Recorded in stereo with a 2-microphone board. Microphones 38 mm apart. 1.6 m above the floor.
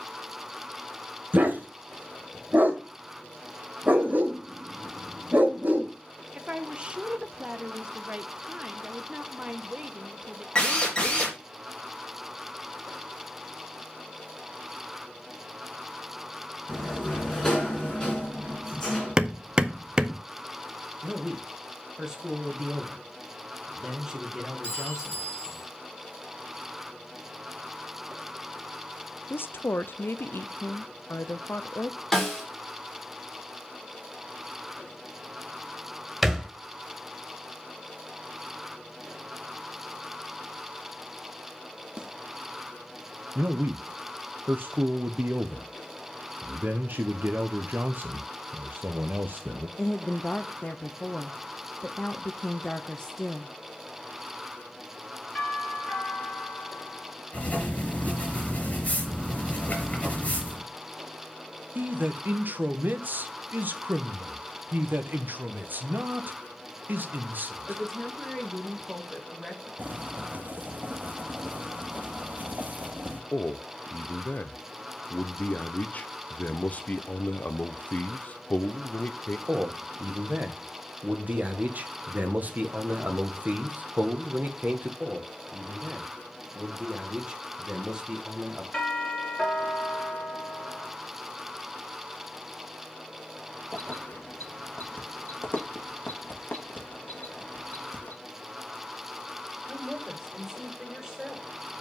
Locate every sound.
1.3 s a dog barking: 55° right (ahead or behind), 2 m
6.3 s a woman speaking: 30° right (ahead or behind), 0.8 m
10.6 s a drill: 25° left (ahead or behind), 3 m
16.7 s a sliding door: 15° left (ahead or behind), 4.5 m
19.2 s hammering: 25° right (ahead or behind), 0.8 m
21.0 s a man speaking: 15° right (ahead or behind), 2 m
24.6 s a clink: 60° left (ahead or behind), 1.7 m
29.3 s a woman speaking: 75° left (ahead or behind), 0.5 m
32.1 s a snare drum: 10° left (ahead or behind), 2.5 m
36.2 s a thud: 5° right (ahead or behind), 1.4 m
42.0 s a snare drum: 25° right (ahead or behind), 0.8 m
43.4 s a man speaking: 60° right (ahead or behind), 0.6 m
49.8 s a woman speaking: 20° left (ahead or behind), 0.7 m
55.4 s a doorbell: 25° left (ahead or behind), 4 m
57.3 s writing: 35° left (ahead or behind), 5 m
61.8 s a man speaking: 60° right (ahead or behind), 1.0 m
67.7 s a woman speaking: 5° left (ahead or behind), 1.7 m
69.8 s boiling: 50° right (ahead or behind), 1.3 m
73.3 s a man speaking: 45° left (ahead or behind), 0.8 m
79.5 s a man speaking: 45° right (ahead or behind), 1.4 m
85.0 s a man speaking: 20° right (ahead or behind), 1.6 m
88.7 s a doorbell: 25° left (ahead or behind), 4.5 m
93.7 s keys jangling: 55° left (ahead or behind), 1.6 m
99.7 s a woman speaking: 10° right (ahead or behind), 5.5 m